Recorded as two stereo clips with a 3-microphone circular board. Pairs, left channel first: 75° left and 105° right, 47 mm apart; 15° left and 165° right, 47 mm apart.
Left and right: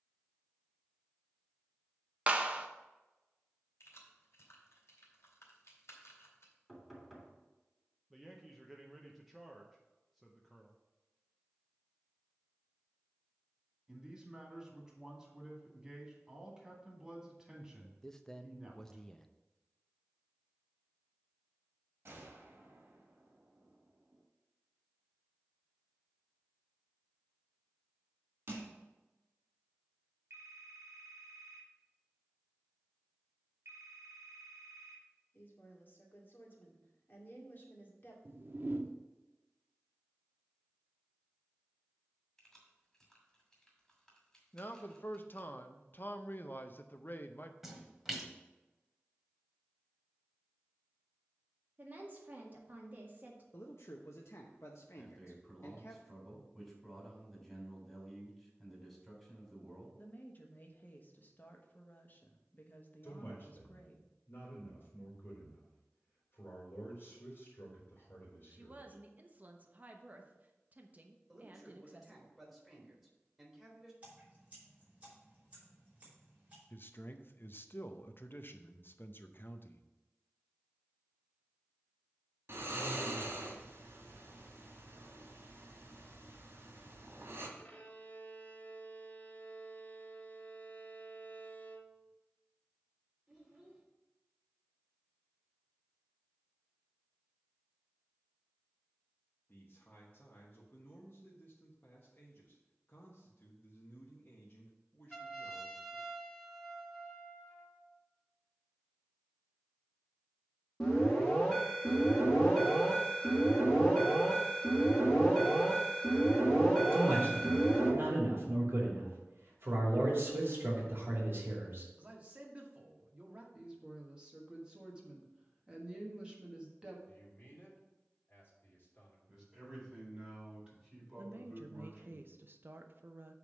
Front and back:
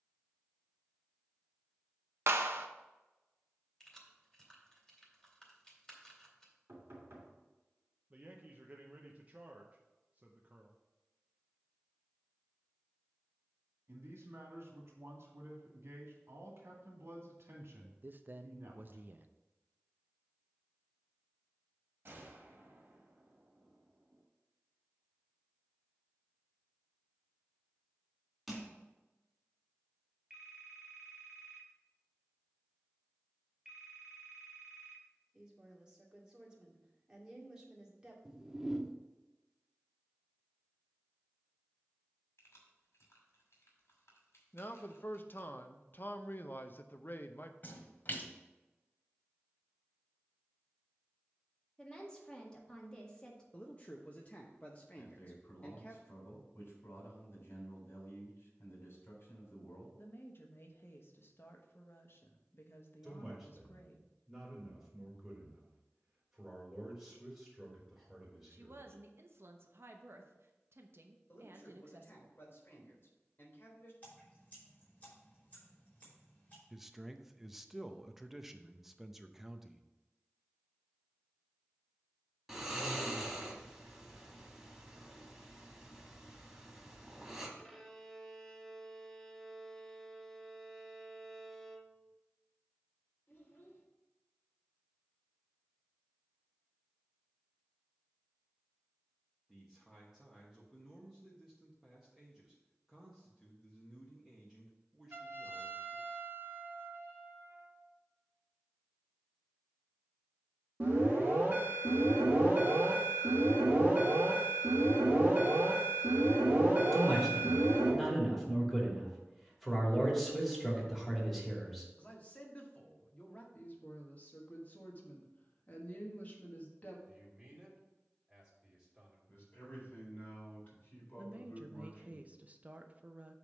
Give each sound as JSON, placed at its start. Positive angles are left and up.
{"t": 2.3, "sound": "a clap", "azimuth_deg": -165, "distance_m": 0.7}
{"t": 3.8, "sound": "keys jangling", "azimuth_deg": 95, "distance_m": 2.0}
{"t": 6.7, "sound": "knocking", "azimuth_deg": 165, "distance_m": 3.0}
{"t": 8.1, "sound": "a man speaking", "azimuth_deg": 160, "distance_m": 0.7}
{"t": 13.9, "sound": "a man speaking", "azimuth_deg": 180, "distance_m": 2.0}
{"t": 18.0, "sound": "a man speaking", "azimuth_deg": 155, "distance_m": 0.6}
{"t": 22.1, "sound": "a gunshot", "azimuth_deg": -130, "distance_m": 1.5}
{"t": 28.5, "sound": "crushing", "azimuth_deg": -75, "distance_m": 3.0}
{"t": 30.3, "sound": "a phone ringing", "azimuth_deg": -90, "distance_m": 1.1}
{"t": 35.3, "sound": "a woman speaking", "azimuth_deg": 120, "distance_m": 2.0}
{"t": 38.2, "sound": "a whoosh", "azimuth_deg": -90, "distance_m": 0.6}
{"t": 42.4, "sound": "keys jangling", "azimuth_deg": -5, "distance_m": 2.5}
{"t": 44.5, "sound": "a man speaking", "azimuth_deg": 45, "distance_m": 0.6}
{"t": 47.6, "sound": "a splash", "azimuth_deg": -25, "distance_m": 1.2}
{"t": 51.8, "sound": "a woman speaking", "azimuth_deg": -55, "distance_m": 1.7}
{"t": 53.5, "sound": "a man speaking", "azimuth_deg": 70, "distance_m": 0.7}
{"t": 55.0, "sound": "a man speaking", "azimuth_deg": -15, "distance_m": 3.0}
{"t": 60.0, "sound": "a woman speaking", "azimuth_deg": 30, "distance_m": 1.2}
{"t": 63.0, "sound": "a man speaking", "azimuth_deg": 115, "distance_m": 3.0}
{"t": 68.5, "sound": "a woman speaking", "azimuth_deg": -155, "distance_m": 0.9}
{"t": 71.3, "sound": "a man speaking", "azimuth_deg": -25, "distance_m": 3.5}
{"t": 74.0, "sound": "dripping", "azimuth_deg": -45, "distance_m": 3.0}
{"t": 76.7, "sound": "a man speaking", "azimuth_deg": 110, "distance_m": 0.6}
{"t": 82.5, "sound": "snoring", "azimuth_deg": -80, "distance_m": 1.6}
{"t": 87.6, "sound": "a violin", "azimuth_deg": 95, "distance_m": 0.8}
{"t": 93.3, "sound": "a child speaking", "azimuth_deg": -30, "distance_m": 2.5}
{"t": 99.5, "sound": "a man speaking", "azimuth_deg": 115, "distance_m": 1.4}
{"t": 105.1, "sound": "a trumpet", "azimuth_deg": 165, "distance_m": 3.0}
{"t": 110.8, "sound": "an alarm", "azimuth_deg": 150, "distance_m": 2.5}
{"t": 116.9, "sound": "a man speaking", "azimuth_deg": -70, "distance_m": 2.5}
{"t": 122.0, "sound": "a man speaking", "azimuth_deg": -45, "distance_m": 1.5}
{"t": 123.5, "sound": "a woman speaking", "azimuth_deg": -35, "distance_m": 1.5}
{"t": 127.1, "sound": "a man speaking", "azimuth_deg": 125, "distance_m": 2.5}
{"t": 129.3, "sound": "a man speaking", "azimuth_deg": -35, "distance_m": 4.0}
{"t": 131.2, "sound": "a woman speaking", "azimuth_deg": -120, "distance_m": 0.7}